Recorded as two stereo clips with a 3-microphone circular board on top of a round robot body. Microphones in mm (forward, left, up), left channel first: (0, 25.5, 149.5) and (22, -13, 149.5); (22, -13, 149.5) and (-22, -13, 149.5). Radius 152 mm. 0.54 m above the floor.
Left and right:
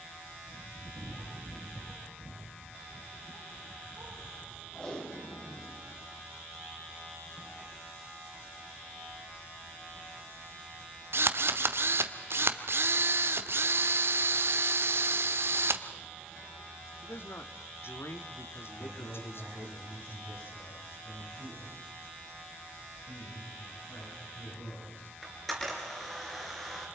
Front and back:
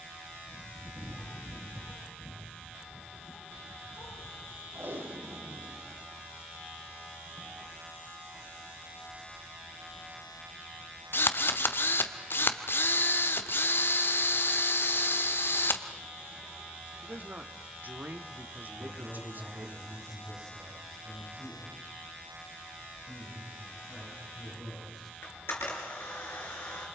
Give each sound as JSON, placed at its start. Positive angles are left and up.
{"t": 0.5, "sound": "a bird", "azimuth_deg": -20, "distance_m": 5.0}
{"t": 4.7, "sound": "tape being pulled", "azimuth_deg": 180, "distance_m": 8.5}
{"t": 11.1, "sound": "a drill", "azimuth_deg": -30, "distance_m": 1.1}
{"t": 17.0, "sound": "a man speaking", "azimuth_deg": 140, "distance_m": 1.5}
{"t": 18.8, "sound": "a man speaking", "azimuth_deg": 90, "distance_m": 9.5}
{"t": 25.2, "sound": "a camera shutter", "azimuth_deg": 30, "distance_m": 3.5}